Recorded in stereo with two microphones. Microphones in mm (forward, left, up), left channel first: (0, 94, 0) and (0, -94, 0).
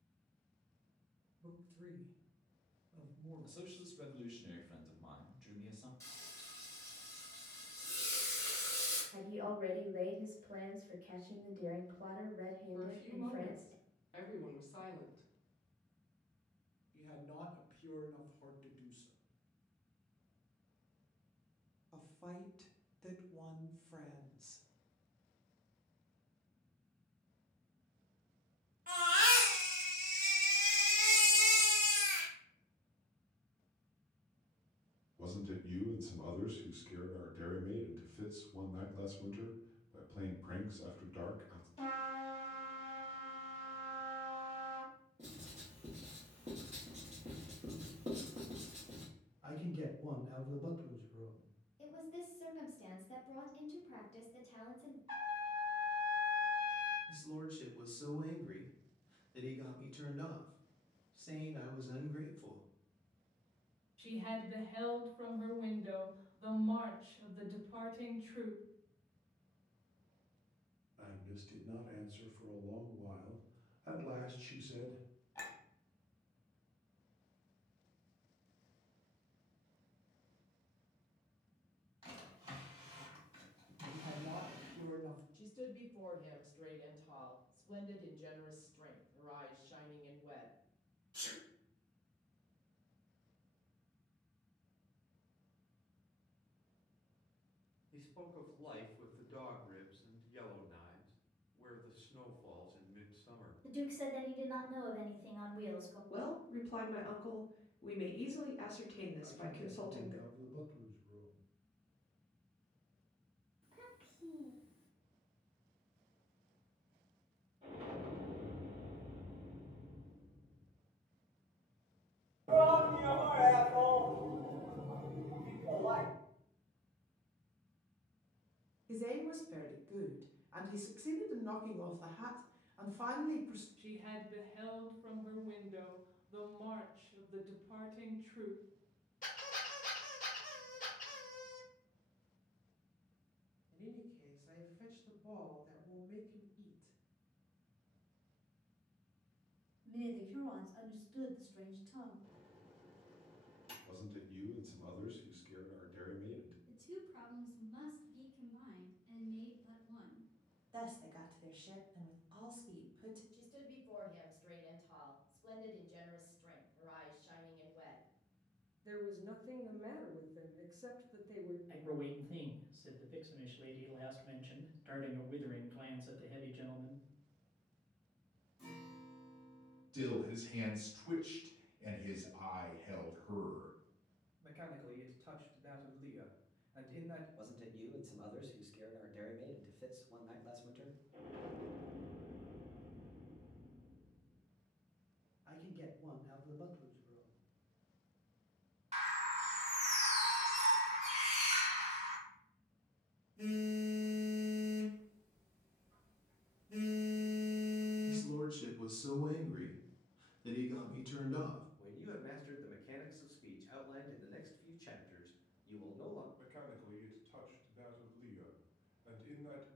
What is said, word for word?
Book three of Mormon. A socialist revolutionary friend of mine drew me a song. Had he already laid his plans for catching the daring plotter red-handed in France? Everyone was silent. He had not a pure enough heart to do so. A fight that won France. Wasn't it you and some others who scared our dairymaid into fits one night last winter by playing pranks after dark? I can get one out of the butler's room. It was this circumstance that brought into practice the talents and... His lordship was so angry that he got me turned off, saying I was ungrateful. She had beheld from her window the march of the departing troop. Agnes did not answer for a long while. At last she said, She stood before him, straight and tall, splendid in generous strength, her eyes shining and wet. He spoke of life with the dog ribs and yellow knives, where the snow falls in midsummer. The Duke said that he did not know of anything on wheels. Well, replied my uncle, we may easily ascertain this by consulting the butler's room. Puppy. From your apple. People like. His aim was very good, and he succeeded in knocking off the hat, and finally... She had beheld from her window the march of the departing troop. In any case, I have fetched the ball that will make you eat. Many of the Hurons understood the strange tongue. Wasn't it you and some others who scared our dairymaid? The two problems must be combined and made but one. Thus they got to their ship and with all speed put to... She stood before him, straight and tall, splendid in generous strength, her eyes shining and wet. There was nothing the matter with them except that they were... Aggravating thing, said the vixenish lady last mentioned, darting a withering glance at the heavy gentleman. Still his hands twitched and his eye held her. Mechanically it touched that of Leah, and in that... Wasn't it you and some others who scared our dairymaid into fits one night last winter? I can get one out of the butler's room. His lordship was so angry that he got me turned off. When you have mastered the mechanics of speech outlined in the next few chapters, you will no longer... Mechanically, it touched that of Leah, and in that...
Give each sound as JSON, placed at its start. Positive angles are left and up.
{"t": 1.4, "sound": "a man speaking", "side_deg": -10, "distance_m": 0.7}
{"t": 3.4, "sound": "a man speaking", "side_deg": 0, "distance_m": 0.6}
{"t": 6.0, "sound": "frying", "side_deg": 15, "distance_m": 1.0}
{"t": 9.1, "sound": "a woman speaking", "side_deg": -50, "distance_m": 1.3}
{"t": 12.7, "sound": "a woman speaking", "side_deg": 30, "distance_m": 1.3}
{"t": 16.9, "sound": "a man speaking", "side_deg": 45, "distance_m": 0.6}
{"t": 21.9, "sound": "a woman speaking", "side_deg": 5, "distance_m": 0.6}
{"t": 28.9, "sound": "a baby crying", "side_deg": -50, "distance_m": 0.9}
{"t": 35.2, "sound": "a man speaking", "side_deg": -15, "distance_m": 1.6}
{"t": 41.8, "sound": "a trumpet", "side_deg": 30, "distance_m": 0.8}
{"t": 45.2, "sound": "writing", "side_deg": -40, "distance_m": 0.8}
{"t": 49.4, "sound": "a man speaking", "side_deg": -25, "distance_m": 1.7}
{"t": 51.8, "sound": "a woman speaking", "side_deg": 35, "distance_m": 1.0}
{"t": 55.1, "sound": "a trumpet", "side_deg": -30, "distance_m": 1.6}
{"t": 57.1, "sound": "a man speaking", "side_deg": 5, "distance_m": 1.2}
{"t": 64.0, "sound": "a woman speaking", "side_deg": -35, "distance_m": 1.6}
{"t": 71.0, "sound": "a man speaking", "side_deg": -40, "distance_m": 1.0}
{"t": 75.3, "sound": "a clink", "side_deg": 15, "distance_m": 0.6}
{"t": 82.0, "sound": "a drawer", "side_deg": -30, "distance_m": 1.6}
{"t": 83.9, "sound": "a man speaking", "side_deg": -45, "distance_m": 0.6}
{"t": 85.3, "sound": "a woman speaking", "side_deg": 25, "distance_m": 1.7}
{"t": 91.1, "sound": "a sneeze", "side_deg": -25, "distance_m": 1.9}
{"t": 97.9, "sound": "a man speaking", "side_deg": 25, "distance_m": 0.8}
{"t": 103.6, "sound": "a woman speaking", "side_deg": -10, "distance_m": 1.5}
{"t": 106.1, "sound": "a woman speaking", "side_deg": 35, "distance_m": 0.5}
{"t": 109.2, "sound": "a man speaking", "side_deg": -30, "distance_m": 1.7}
{"t": 113.6, "sound": "a child speaking", "side_deg": -35, "distance_m": 0.8}
{"t": 117.6, "sound": "an explosion", "side_deg": -30, "distance_m": 1.3}
{"t": 122.5, "sound": "a shout", "side_deg": -40, "distance_m": 0.6}
{"t": 128.9, "sound": "a woman speaking", "side_deg": -10, "distance_m": 0.8}
{"t": 133.8, "sound": "a woman speaking", "side_deg": -35, "distance_m": 0.6}
{"t": 139.2, "sound": "a squeak", "side_deg": 45, "distance_m": 0.7}
{"t": 143.7, "sound": "a woman speaking", "side_deg": 15, "distance_m": 1.0}
{"t": 149.8, "sound": "a woman speaking", "side_deg": 0, "distance_m": 1.4}
{"t": 152.2, "sound": "a microwave", "side_deg": -30, "distance_m": 0.9}
{"t": 153.8, "sound": "a man speaking", "side_deg": -30, "distance_m": 1.4}
{"t": 156.7, "sound": "a woman speaking", "side_deg": -35, "distance_m": 1.7}
{"t": 160.7, "sound": "a woman speaking", "side_deg": -25, "distance_m": 0.8}
{"t": 163.3, "sound": "a woman speaking", "side_deg": 20, "distance_m": 1.0}
{"t": 168.8, "sound": "a woman speaking", "side_deg": -20, "distance_m": 0.5}
{"t": 171.7, "sound": "a man speaking", "side_deg": -10, "distance_m": 0.9}
{"t": 178.6, "sound": "a guitar", "side_deg": 0, "distance_m": 1.1}
{"t": 179.9, "sound": "a man speaking", "side_deg": -25, "distance_m": 1.8}
{"t": 184.4, "sound": "a man speaking", "side_deg": -20, "distance_m": 0.6}
{"t": 187.4, "sound": "a man speaking", "side_deg": -5, "distance_m": 0.7}
{"t": 191.1, "sound": "an explosion", "side_deg": -45, "distance_m": 0.8}
{"t": 195.4, "sound": "a man speaking", "side_deg": -15, "distance_m": 0.9}
{"t": 198.9, "sound": "a bird", "side_deg": -35, "distance_m": 0.6}
{"t": 203.4, "sound": "a phone buzzing", "side_deg": -10, "distance_m": 1.5}
{"t": 208.1, "sound": "a man speaking", "side_deg": 25, "distance_m": 1.1}
{"t": 211.8, "sound": "a man speaking", "side_deg": 20, "distance_m": 0.7}
{"t": 216.3, "sound": "a man speaking", "side_deg": -35, "distance_m": 1.4}